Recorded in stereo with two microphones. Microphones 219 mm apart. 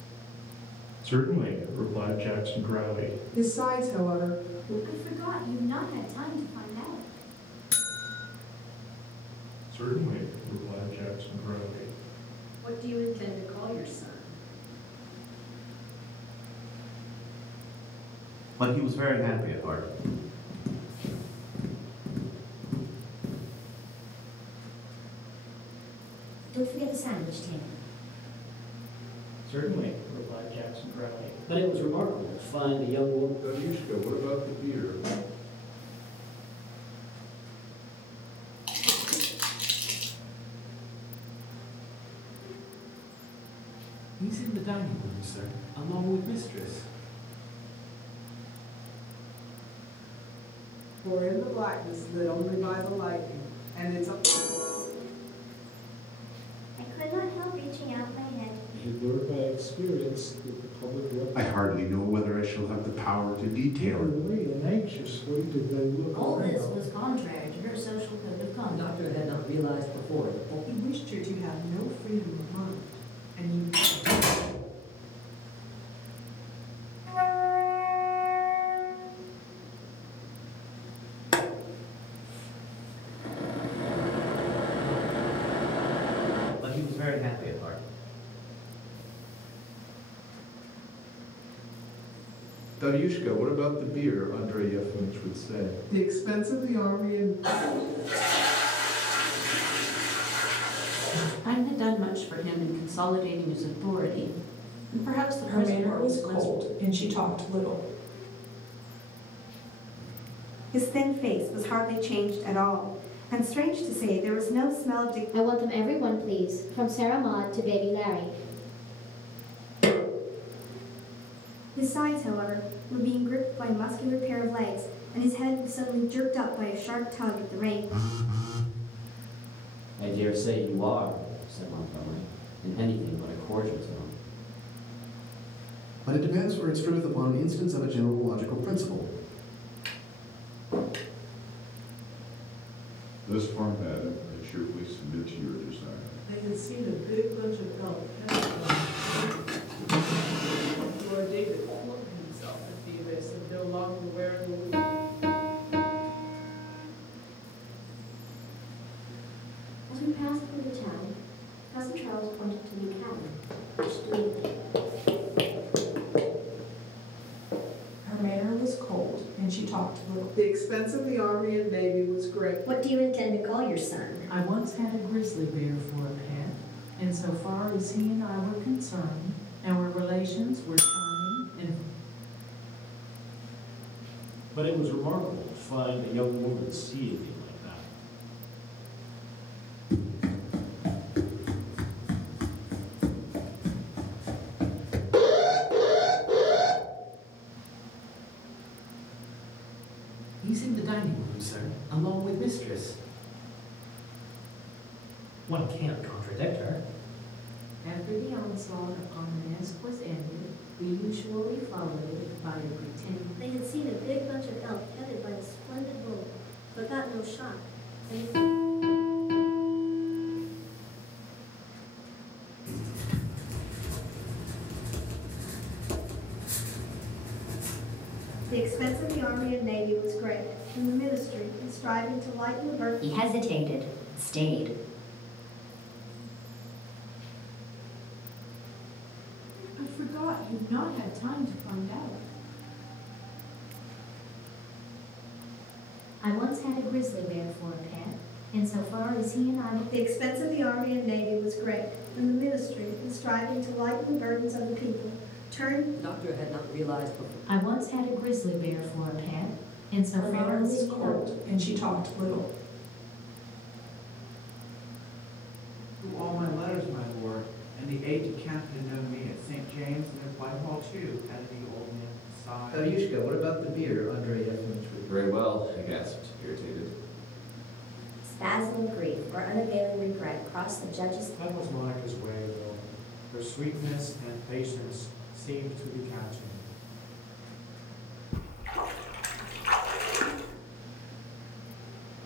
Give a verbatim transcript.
Certainly, replied Jackson Crowley. Besides, however, I forgot you've not had time to find out. Certainly, replied Jackson Crowley. What do you intend to call your son? But he was very happy at heart. Don't forget the sandwich, Tim. Certainly, replied Jackson Crowley. But it was remarkable to find a young woman. Danushka, what about the beer? He's in the dining room, sir, along with Mistress. For in the blackness lit only by the lightning, and it's up. I could not help reaching out my head. I learned by experience that the public record. I hardly know whether I shall have the power to detail it. And anxiously did they look All around. This was contrary to her social code of conduct. The doctor had not realized before. He wished her to have no freedom of mind, and he. Very happy at heart. Danushka, what about the beer, Andrei Yefimовich would say? The expense of the army and... I had done much for him in consolidating his authority, and perhaps the Her manner was cold, and she talked little. His thin face was hardly changed at all. And strange to say, there was no smell of... I want them everyone, please, from Sarah Maud to Baby Larry. His sides, however, were being gripped by a muscular pair of legs, and his head was suddenly jerked up by a sharp tug at the rein. I dare say you are, said Montgomery, in anything but a cordial tone. But it depends for its truth upon an instance of a general logical principle. This format, I cheerfully submit to your desire. I had seen a big bunch of elk Lord David flung himself at the abyss and no longer wearing the wig. As we passed through the town, Cousin Charles pointed to the cabin, which stood there. Her manner was cold, and she talked little. The expense of the army and navy was great. What do you intend to call your son? I once had a grizzly bear for a pet, and so far as he and I were concerned, our relations were charming and... But it was remarkable to find a young woman seeing him He's in the dining room, sir, along with Mistress. One can't contradict her. After the onslaught upon the nest was ended, we usually followed it by a pretend. They had seen a big bunch of elk headed by a splendid bull, but got no shot. They The expense of the army and navy was great, and the ministry, in striving to lighten the burden... He hesitated, stayed. I forgot you've not had time to find out. I once had a grizzly bear for a pet, and so far as he and I... The expense of the army and navy was great, and the ministry, in striving to lighten the burdens of the people, turned... The doctor had not realized before. I once had a grizzly bear for a pet, and so far as was cold, and she talked little. Through all my letters, my lord, and the aide-de-camp had known me at Saint James and at Whitehall, too, added the old man sighed. Danushka, what about the beer, Andrei Yefimovich? Very well, I gasped, irritated. Spasm of grief or unavailing regret crossed the judge's... That was Monica's way, though. Her sweetness and patience seemed to be catching.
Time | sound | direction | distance
1.0 | a man speaking | 30° right (ahead or behind) | 1.7 m
3.4 | a woman speaking | 25° left (ahead or behind) | 2.0 m
4.8 | a woman speaking | 20° right (ahead or behind) | 2.0 m
7.7 | a buzzer | 70° left (ahead or behind) | 0.6 m
9.7 | a man speaking | 15° left (ahead or behind) | 1.9 m
12.6 | a woman speaking | 5° left (ahead or behind) | 1.7 m
18.6 | a man speaking | 15° right (ahead or behind) | 1.0 m
20.0 | tapping | centre (ahead or behind) | 0.9 m
26.5 | a woman speaking | 35° right (ahead or behind) | 1.3 m
29.5 | a man speaking | 15° left (ahead or behind) | 1.4 m
31.5 | a man speaking | 40° left (ahead or behind) | 1.5 m
33.4 | a man speaking | 30° left (ahead or behind) | 1.6 m
35.0 | a snare drum | 30° left (ahead or behind) | 1.7 m
38.7 | crumpling | 5° right (ahead or behind) | 0.8 m
44.2 | a man speaking | 35° left (ahead or behind) | 1.5 m
51.0 | a woman speaking | 15° left (ahead or behind) | 1.2 m
54.2 | a chime | 30° left (ahead or behind) | 0.5 m
56.8 | a woman speaking | 40° left (ahead or behind) | 1.4 m
58.7 | a man speaking | 30° left (ahead or behind) | 1.6 m
61.4 | a man speaking | 5° left (ahead or behind) | 1.6 m
63.8 | a man speaking | 25° left (ahead or behind) | 1.8 m
66.2 | a woman speaking | 20° left (ahead or behind) | 1.5 m
68.7 | a man speaking | 30° left (ahead or behind) | 2.0 m
70.7 | a woman speaking | 35° left (ahead or behind) | 1.7 m
73.7 | a door slam | 50° left (ahead or behind) | 1.6 m
77.1 | a flute | 15° right (ahead or behind) | 2 m
81.3 | boiling | 20° left (ahead or behind) | 0.6 m
86.6 | a man speaking | 15° left (ahead or behind) | 1.9 m
92.8 | a man speaking | 5° left (ahead or behind) | 1.2 m
95.9 | a woman speaking | 20° right (ahead or behind) | 2 m
97.4 | a toilet flushing | 50° left (ahead or behind) | 1.9 m
101.4 | a woman speaking | 15° left (ahead or behind) | 1.1 m
105.5 | a woman speaking | 30° right (ahead or behind) | 1.2 m
110.7 | a woman speaking | 5° left (ahead or behind) | 1.4 m
115.3 | a woman speaking | 30° left (ahead or behind) | 1.5 m
119.8 | a snare drum | 35° left (ahead or behind) | 1.9 m
121.8 | a woman speaking | 10° left (ahead or behind) | 1.5 m
127.9 | a phone buzzing | 15° right (ahead or behind) | 0.6 m
130.0 | a man speaking | 20° left (ahead or behind) | 1.1 m
136.1 | a man speaking | 15° right (ahead or behind) | 1.1 m
139.8 | tapping | 25° right (ahead or behind) | 1.4 m
143.3 | a man speaking | 5° left (ahead or behind) | 1.5 m
146.3 | a woman speaking | 50° left (ahead or behind) | 2.0 m
148.3 | a drawer | centre (ahead or behind) | 1.1 m
151.0 | a woman speaking | 20° left (ahead or behind) | 1.7 m
154.7 | a piano | 45° right (ahead or behind) | 1.0 m
159.9 | a woman speaking | 40° left (ahead or behind) | 1.9 m
163.5 | running footsteps | centre (ahead or behind) | 0.9 m
168.0 | a woman speaking | 15° left (ahead or behind) | 1.0 m
170.4 | a woman speaking | 15° right (ahead or behind) | 1.4 m
172.7 | a woman speaking | 35° left (ahead or behind) | 1.8 m
174.3 | a woman speaking | 20° right (ahead or behind) | 1.0 m
180.8 | a buzzer | 35° left (ahead or behind) | 0.9 m
184.5 | a man speaking | 15° left (ahead or behind) | 1.0 m
189.9 | running footsteps | 40° left (ahead or behind) | 1.5 m
195.1 | an alarm | 20° right (ahead or behind) | 1.0 m
200.4 | a man speaking | 20° right (ahead or behind) | 1.4 m
205.5 | a man speaking | 15° left (ahead or behind) | 2 m
207.8 | a woman speaking | 15° right (ahead or behind) | 1.3 m
213.4 | a woman speaking | centre (ahead or behind) | 2 m
218.3 | a piano | 45° left (ahead or behind) | 0.8 m
222.7 | writing | 35° left (ahead or behind) | 1.2 m
228.5 | a woman speaking | 15° left (ahead or behind) | 1.4 m
233.0 | a woman speaking | centre (ahead or behind) | 1.4 m
239.8 | a woman speaking | 30° right (ahead or behind) | 1.8 m
246.2 | a woman speaking | 15° left (ahead or behind) | 1.5 m
249.9 | a woman speaking | 30° left (ahead or behind) | 2 m
255.9 | a man speaking | centre (ahead or behind) | 1.1 m
257.5 | a woman speaking | 30° left (ahead or behind) | 1.1 m
260.1 | a woman speaking | 20° right (ahead or behind) | 1.9 m
266.0 | a woman speaking | 10° left (ahead or behind) | 1.9 m
272.7 | a man speaking | 20° left (ahead or behind) | 1.5 m
275.1 | a man speaking | 25° right (ahead or behind) | 1.9 m
278.2 | a woman speaking | 10° right (ahead or behind) | 1.3 m
281.4 | a man speaking | 25° left (ahead or behind) | 1.5 m
288.3 | a splash | 45° left (ahead or behind) | 0.7 m